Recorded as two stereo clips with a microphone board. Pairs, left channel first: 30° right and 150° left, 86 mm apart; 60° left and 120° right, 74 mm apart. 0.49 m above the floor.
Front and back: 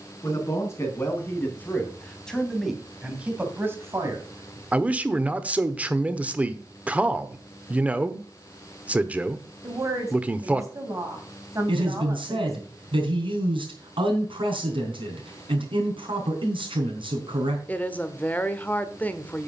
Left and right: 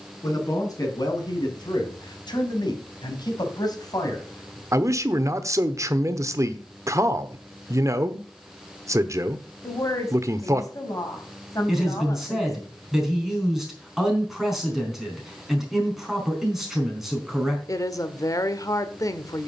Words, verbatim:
When the bones get well heated through, turn the meat and keep a brisk fire. I wish you were not so tremendously calm, you know, said Joe, the words looking thoughtful. It has been said that he used unprecedented and improper instruments of correct. It is a very hard thing for you.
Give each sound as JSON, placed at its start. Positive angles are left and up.
{"t": 0.2, "sound": "a man speaking", "azimuth_deg": 25, "distance_m": 4.0}
{"t": 4.7, "sound": "a man speaking", "azimuth_deg": -140, "distance_m": 1.0}
{"t": 9.6, "sound": "a woman speaking", "azimuth_deg": 100, "distance_m": 3.0}
{"t": 11.7, "sound": "a man speaking", "azimuth_deg": 155, "distance_m": 4.0}
{"t": 17.7, "sound": "a woman speaking", "azimuth_deg": 40, "distance_m": 1.1}